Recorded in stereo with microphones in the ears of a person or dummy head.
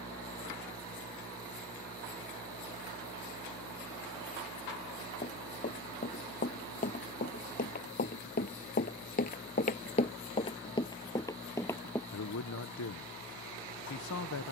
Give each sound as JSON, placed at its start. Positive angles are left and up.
{"t": 5.2, "sound": "running footsteps", "side_deg": 35}
{"t": 12.1, "sound": "a man speaking", "side_deg": 75}